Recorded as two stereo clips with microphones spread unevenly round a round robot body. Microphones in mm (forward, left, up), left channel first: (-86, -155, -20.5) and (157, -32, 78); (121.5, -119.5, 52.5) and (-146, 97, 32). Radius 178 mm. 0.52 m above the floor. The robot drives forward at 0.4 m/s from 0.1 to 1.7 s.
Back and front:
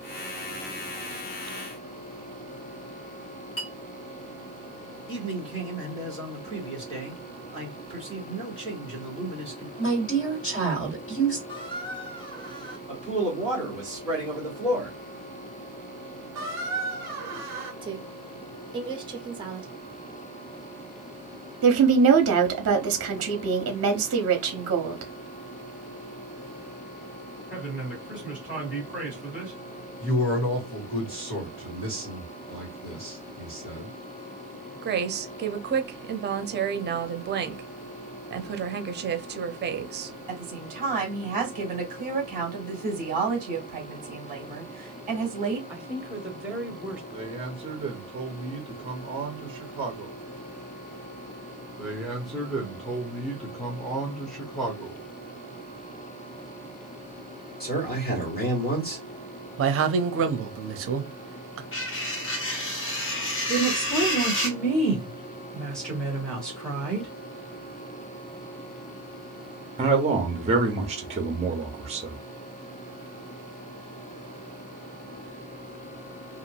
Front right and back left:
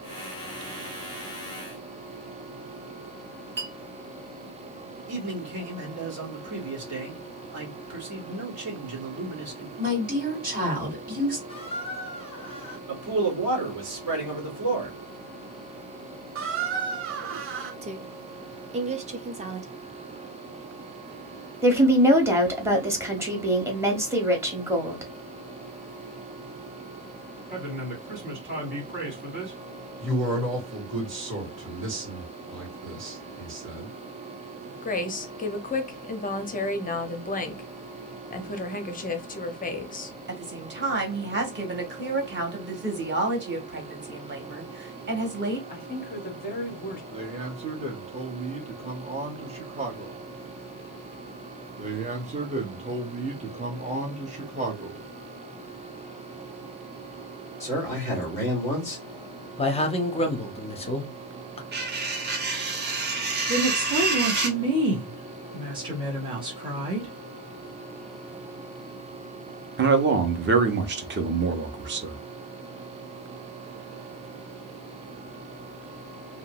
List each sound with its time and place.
3.6 s a clink: 160° right, 1.8 m
5.1 s a man speaking: 160° left, 1.7 m
9.8 s a woman speaking: 160° right, 2.5 m
11.5 s a squeak: 110° right, 0.9 m
12.9 s a man speaking: 155° left, 1.8 m
16.4 s a squeak: 90° left, 0.6 m
17.8 s a woman speaking: 125° left, 0.7 m
21.6 s a woman speaking: 70° left, 0.9 m
27.5 s a man speaking: 165° right, 2.5 m
30.0 s a man speaking: straight behind, 1.9 m
34.8 s a woman speaking: 20° right, 0.6 m
40.3 s a woman speaking: 100° left, 1.3 m
45.7 s a woman speaking: 90° right, 0.9 m
47.1 s a man speaking: 120° left, 0.8 m
51.8 s a man speaking: 170° left, 0.9 m
57.6 s a man speaking: 120° right, 1.4 m
59.6 s a man speaking: 20° left, 0.6 m
61.7 s cutlery clinking: 160° right, 0.8 m
63.5 s a woman speaking: 175° right, 1.1 m
69.8 s a man speaking: 110° left, 0.7 m